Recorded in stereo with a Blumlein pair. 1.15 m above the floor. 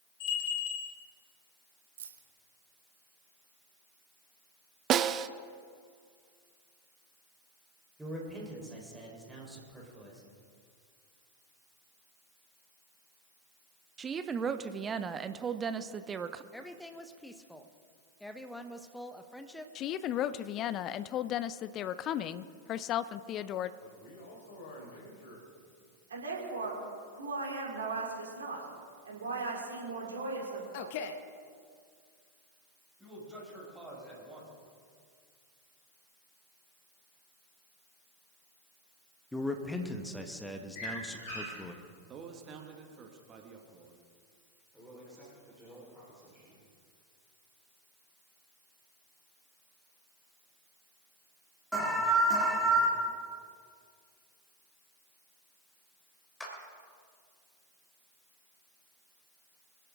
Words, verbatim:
Your repentance, I said, is now superfluous. She even wrote to Vienna and told Dennis that they were... Co- Everything was peaceful. Everyone was full of friendship. She even wrote to Vienna and told Dennis that they were coming, herself and Theodore. But we also are in danger. And therefore, who I am thou askest not, and why I seem more joyous of... Okay. We will judge her cause at once. Your repentance, I said, is now superfluous. Though astounded at first by the uproar, I will accept the general proposition.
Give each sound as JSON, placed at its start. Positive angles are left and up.
{"t": 0.2, "sound": "a bell", "azimuth_deg": 45, "distance_m": 2.5}
{"t": 2.0, "sound": "keys jangling", "azimuth_deg": -60, "distance_m": 1.4}
{"t": 4.9, "sound": "a snare drum", "azimuth_deg": -30, "distance_m": 0.6}
{"t": 8.0, "sound": "a man speaking", "azimuth_deg": -5, "distance_m": 4.5}
{"t": 14.0, "sound": "a woman speaking", "azimuth_deg": -20, "distance_m": 0.8}
{"t": 16.5, "sound": "a woman speaking", "azimuth_deg": 5, "distance_m": 1.1}
{"t": 19.8, "sound": "a woman speaking", "azimuth_deg": 35, "distance_m": 0.6}
{"t": 23.8, "sound": "a man speaking", "azimuth_deg": 55, "distance_m": 4.5}
{"t": 26.1, "sound": "a woman speaking", "azimuth_deg": -65, "distance_m": 3.5}
{"t": 30.7, "sound": "a man speaking", "azimuth_deg": 50, "distance_m": 1.1}
{"t": 33.0, "sound": "a man speaking", "azimuth_deg": -5, "distance_m": 6.0}
{"t": 39.3, "sound": "a man speaking", "azimuth_deg": 5, "distance_m": 1.5}
{"t": 40.8, "sound": "a squeak", "azimuth_deg": 45, "distance_m": 6.0}
{"t": 42.1, "sound": "a man speaking", "azimuth_deg": -30, "distance_m": 1.8}
{"t": 44.7, "sound": "a man speaking", "azimuth_deg": 5, "distance_m": 4.5}
{"t": 51.7, "sound": "an alarm", "azimuth_deg": 0, "distance_m": 4.5}
{"t": 56.4, "sound": "a clap", "azimuth_deg": 5, "distance_m": 4.0}